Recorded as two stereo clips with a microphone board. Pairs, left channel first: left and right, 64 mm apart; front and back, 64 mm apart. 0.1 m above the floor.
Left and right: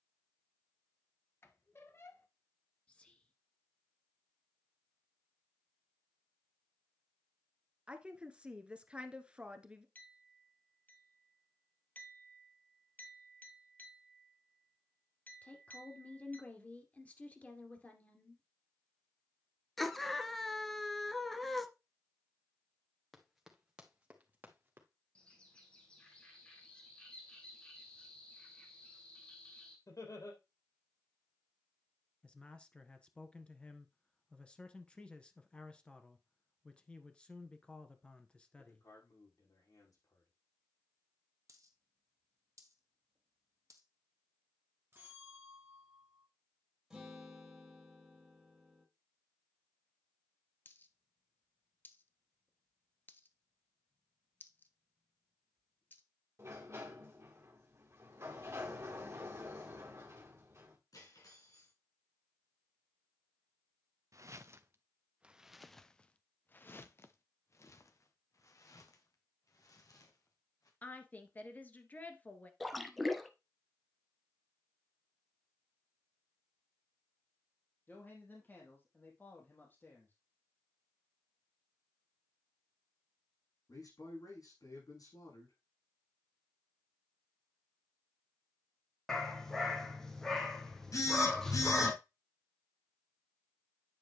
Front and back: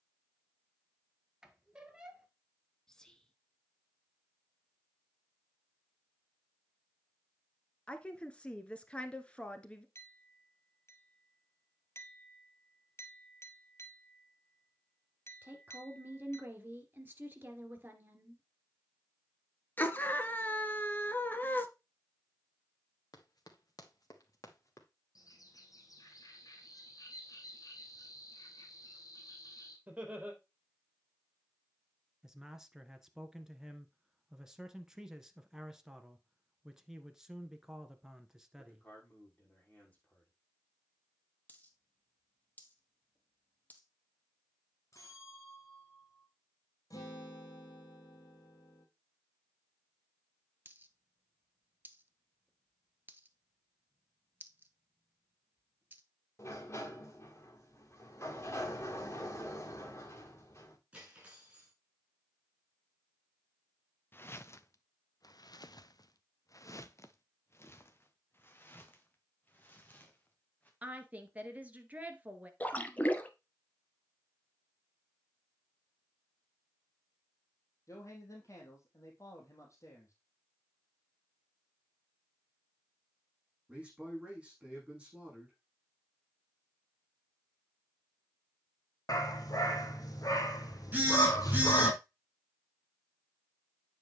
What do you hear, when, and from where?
1.4 s a squeak: 110° left, 1.4 m
2.9 s whispering: 60° left, 1.3 m
7.9 s a woman speaking: 40° right, 1.3 m
9.9 s a clink: 30° left, 1.3 m
15.4 s a woman speaking: 140° left, 2 m
19.8 s a scream: 5° left, 1.2 m
23.1 s running footsteps: straight ahead, 2.5 m; by 24.9 s 35° right, 2.5 m
25.1 s a bird: 15° left, 2.5 m
29.9 s laughter: 115° left, 3 m
32.2 s a man speaking: 115° left, 1.1 m
38.6 s a man speaking: 70° left, 5.5 m
41.5 s a dropped coin: 60° right, 1.7 m
44.9 s a bell: 35° right, 1.7 m
46.9 s a guitar: 10° right, 3.5 m
50.6 s a dropped coin: 135° left, 0.9 m
56.4 s a sliding door: 40° right, 2.5 m
60.9 s cutlery clinking: 110° left, 5.5 m
64.1 s footsteps: 55° right, 0.9 m; by 70.7 s 65° left, 3 m
70.8 s a woman speaking: 130° left, 1.4 m
72.6 s a splash: 5° left, 1.0 m
77.9 s a man speaking: 35° left, 3 m
83.7 s a man speaking: 105° left, 6.5 m
89.1 s a dog barking: 10° left, 1.8 m
90.9 s a phone buzzing: 115° left, 3.5 m